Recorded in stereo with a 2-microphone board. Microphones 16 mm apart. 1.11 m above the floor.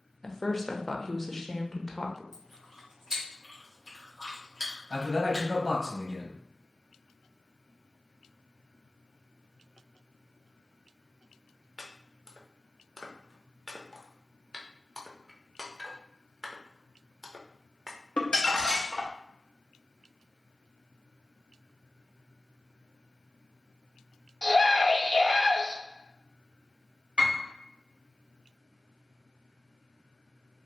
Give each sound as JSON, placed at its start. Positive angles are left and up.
{"t": 0.2, "sound": "a woman speaking", "side_deg": 15, "distance_m": 0.5}
{"t": 2.3, "sound": "chewing", "side_deg": -25, "distance_m": 1.2}
{"t": 4.9, "sound": "a man speaking", "side_deg": 30, "distance_m": 1.1}
{"t": 11.8, "sound": "chopping", "side_deg": -15, "distance_m": 0.5}
{"t": 18.2, "sound": "crumpling", "side_deg": 65, "distance_m": 0.6}
{"t": 24.4, "sound": "a scream", "side_deg": 50, "distance_m": 0.7}
{"t": 27.2, "sound": "a piano", "side_deg": -65, "distance_m": 1.1}